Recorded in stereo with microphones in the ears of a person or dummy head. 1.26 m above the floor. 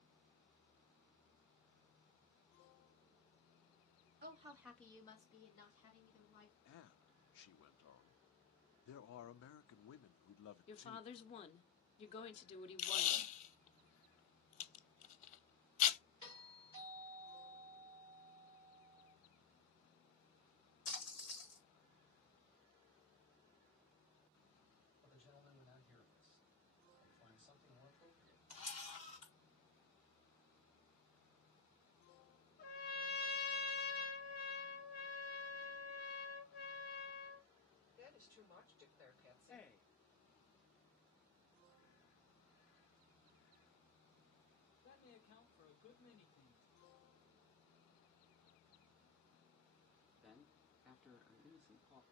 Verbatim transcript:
Oh, how happy you must be at not having your wife. And, she went on, there are American women who'd love it Your too. Father's one. You're going to do what he wants. Well, the gentleman would not hear of this. I'd find something more appropriate. That is too much, declared Patsy. Hey. That may account for a good many things. Then, after an innocent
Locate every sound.
4.2 s a woman speaking: 45° right (ahead or behind), 0.8 m; by 6.5 s 50° left (ahead or behind), 2.5 m
6.7 s a man speaking: 70° left (ahead or behind), 0.5 m
10.7 s a woman speaking: 30° left (ahead or behind), 0.6 m
12.8 s tape being pulled: 40° left (ahead or behind), 0.7 m
16.2 s a doorbell: 25° left (ahead or behind), 3 m
20.9 s a splash: 60° left (ahead or behind), 1.1 m
25.0 s a man speaking: centre (ahead or behind), 3.5 m
28.5 s a camera shutter: 35° left (ahead or behind), 1.2 m
32.6 s a trumpet: 50° left (ahead or behind), 2.5 m
38.0 s a woman speaking: 15° left (ahead or behind), 3 m
39.5 s a man speaking: 10° left (ahead or behind), 0.7 m
44.8 s a man speaking: 50° left (ahead or behind), 0.9 m
50.2 s a man speaking: centre (ahead or behind), 1.4 m